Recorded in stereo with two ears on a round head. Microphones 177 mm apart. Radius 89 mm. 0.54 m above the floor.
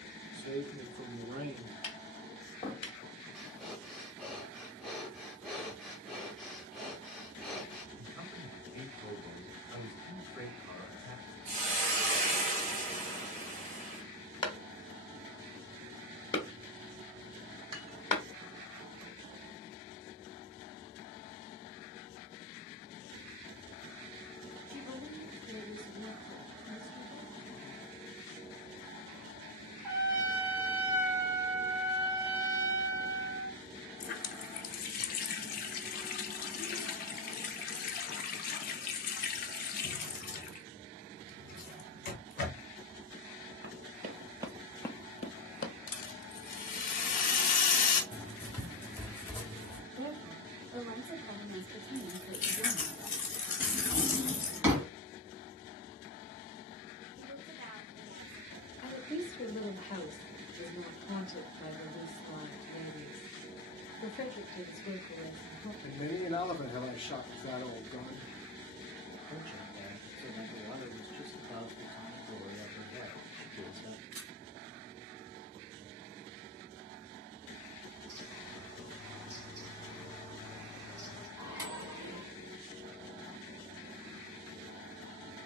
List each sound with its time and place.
0.3 s a man speaking: 60° right (ahead or behind), 2 m; by 1.7 s 30° right (ahead or behind), 1.4 m
1.8 s tapping: 30° left (ahead or behind), 1.7 m
3.3 s breathing: centre (ahead or behind), 0.7 m
8.0 s a man speaking: 15° right (ahead or behind), 3 m
11.5 s a hiss: 40° right (ahead or behind), 1.8 m
14.4 s a clap: 20° left (ahead or behind), 0.9 m
17.7 s dishes clattering: 25° right (ahead or behind), 1.3 m
24.7 s a woman speaking: 15° right (ahead or behind), 2.5 m
29.8 s a trumpet: 20° right (ahead or behind), 2.5 m
34.0 s a running tap: 50° left (ahead or behind), 0.6 m
39.8 s a drawer: 50° left (ahead or behind), 1.7 m
43.6 s running footsteps: 55° right (ahead or behind), 0.9 m; by 45.8 s 55° left (ahead or behind), 0.9 m
45.9 s a rattle: 45° left (ahead or behind), 0.9 m
48.1 s writing: 10° left (ahead or behind), 1.2 m
49.9 s a woman speaking: 20° right (ahead or behind), 2 m
52.0 s chewing: 40° left (ahead or behind), 1.6 m
53.6 s a drawer: 10° right (ahead or behind), 2.5 m
57.2 s a woman speaking: 30° right (ahead or behind), 1.5 m
58.8 s a woman speaking: 35° left (ahead or behind), 0.8 m
65.8 s a man speaking: 25° left (ahead or behind), 0.8 m
69.3 s a man speaking: 10° right (ahead or behind), 0.7 m
74.1 s a camera shutter: 60° right (ahead or behind), 2 m
78.1 s a bird: 60° right (ahead or behind), 2.5 m
81.4 s a microwave: 20° right (ahead or behind), 2.5 m